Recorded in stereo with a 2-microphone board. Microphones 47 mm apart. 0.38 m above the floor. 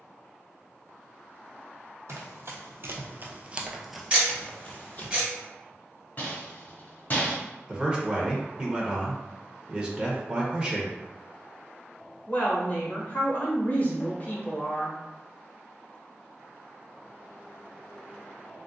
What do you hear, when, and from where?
2.1 s running footsteps: 75° right (ahead or behind), 0.9 m; by 5.1 s 35° left (ahead or behind), 0.9 m
4.1 s ticking: 20° right (ahead or behind), 1.9 m
6.2 s a rattle: 40° left (ahead or behind), 1.1 m
7.7 s a man speaking: 20° right (ahead or behind), 0.9 m
12.3 s a woman speaking: 40° left (ahead or behind), 1.0 m